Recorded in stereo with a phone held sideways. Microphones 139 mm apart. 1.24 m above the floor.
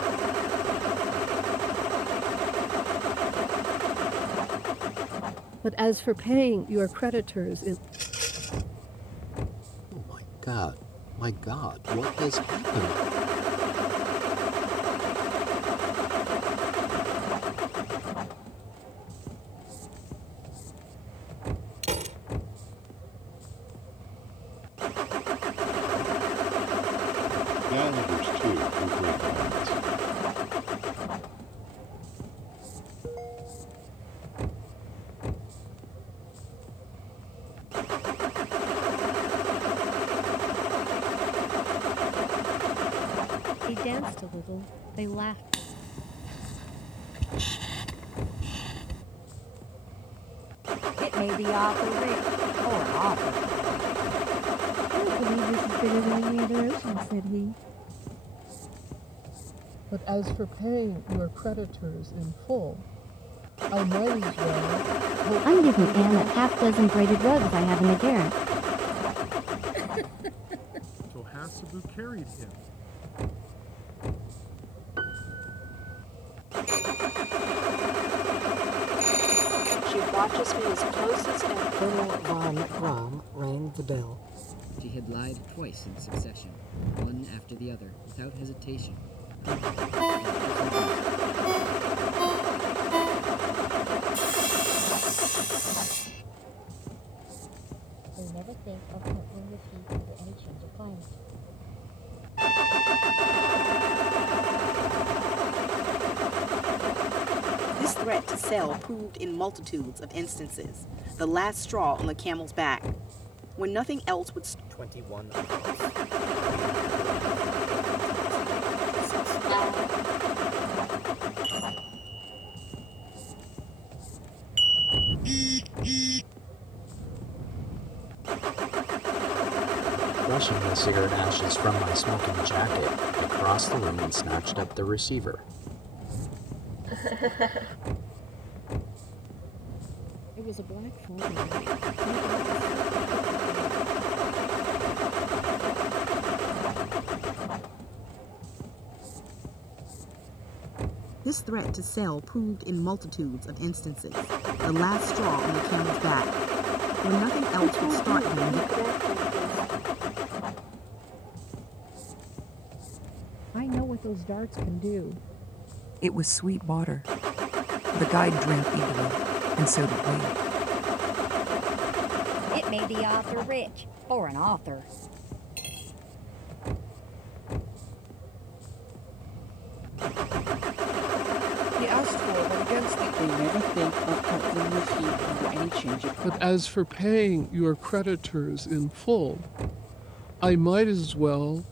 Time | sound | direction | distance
5.6 | a woman speaking | 10° right (ahead or behind) | ?
7.9 | a rattle | 70° left (ahead or behind) | ?
9.9 | a man speaking | 40° left (ahead or behind) | ?
21.8 | a gunshot | 55° right (ahead or behind) | ?
27.7 | a man speaking | 60° right (ahead or behind) | ?
33.0 | a ringtone | 25° right (ahead or behind) | ?
43.7 | a woman speaking | 65° left (ahead or behind) | ?
45.5 | writing | 5° left (ahead or behind) | ?
51.0 | a woman speaking | 15° right (ahead or behind) | ?
54.9 | a woman speaking | 85° right | ?
59.9 | a woman speaking | 30° right (ahead or behind) | ?
65.5 | a woman speaking | 10° right (ahead or behind) | ?
69.7 | a giggle | 75° left (ahead or behind) | ?
71.1 | a man speaking | 15° left (ahead or behind) | ?
75.0 | a piano | 35° right (ahead or behind) | ?
76.7 | a phone ringing | 55° left (ahead or behind) | ?
79.9 | a woman speaking | centre (ahead or behind) | ?
81.8 | a man speaking | 35° right (ahead or behind) | ?
84.8 | a man speaking | 85° left | ?
90.0 | a ringtone | 10° right (ahead or behind) | ?
94.1 | sawing | 85° left | ?
98.2 | a woman speaking | 40° right (ahead or behind) | ?
102.4 | a trumpet | 70° left (ahead or behind) | ?
107.8 | a woman speaking | centre (ahead or behind) | ?
114.7 | a man speaking | 20° left (ahead or behind) | ?
119.5 | a violin | 35° left (ahead or behind) | ?
121.4 | a chime | 55° right (ahead or behind) | ?
125.2 | a phone buzzing | 65° right (ahead or behind) | ?
130.3 | a man speaking | 35° left (ahead or behind) | ?
136.9 | laughter | 80° right | ?
140.4 | a woman speaking | 55° left (ahead or behind) | ?
151.2 | a woman speaking | 25° left (ahead or behind) | ?
157.6 | a woman speaking | 10° right (ahead or behind) | ?
163.5 | a woman speaking | 90° left | ?
166.0 | a woman speaking | 15° left (ahead or behind) | ?
172.5 | a woman speaking | 65° right (ahead or behind) | ?
175.6 | cutlery clinking | 80° left | ?
181.8 | a woman speaking | 75° right (ahead or behind) | ?
183.2 | a woman speaking | centre (ahead or behind) | ?
186.2 | a woman speaking | 5° left (ahead or behind) | ?